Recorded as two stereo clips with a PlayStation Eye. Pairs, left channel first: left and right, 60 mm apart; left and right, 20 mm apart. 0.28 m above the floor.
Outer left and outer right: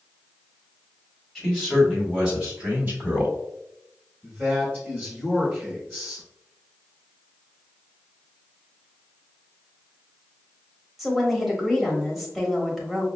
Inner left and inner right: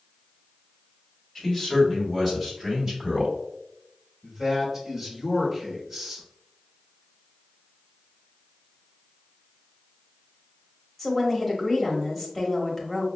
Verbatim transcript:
She certainly was a strange girl. That is your case. So when they had agreed on this, they lowered the rope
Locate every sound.
1.4 s a man speaking: centre (ahead or behind), 1.6 m; by 3.4 s 40° right (ahead or behind), 2 m
4.2 s a man speaking: 30° right (ahead or behind), 1.0 m
11.0 s a woman speaking: 5° right (ahead or behind), 1.0 m